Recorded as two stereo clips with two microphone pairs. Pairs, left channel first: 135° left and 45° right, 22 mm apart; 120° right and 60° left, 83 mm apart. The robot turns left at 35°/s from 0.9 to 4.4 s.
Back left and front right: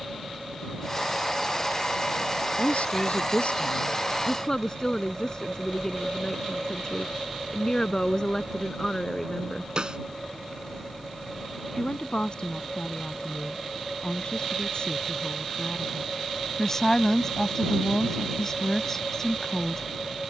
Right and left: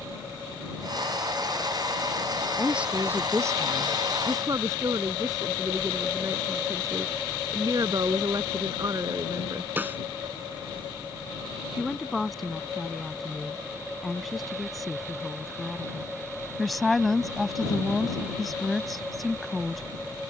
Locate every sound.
2.6 s a woman speaking: 145° left; by 4.0 s 100° left
4.3 s a woman speaking: 95° left; by 9.7 s 90° left
9.8 s a snare drum: straight ahead
11.8 s a woman speaking: 155° left
16.6 s a woman speaking: 155° left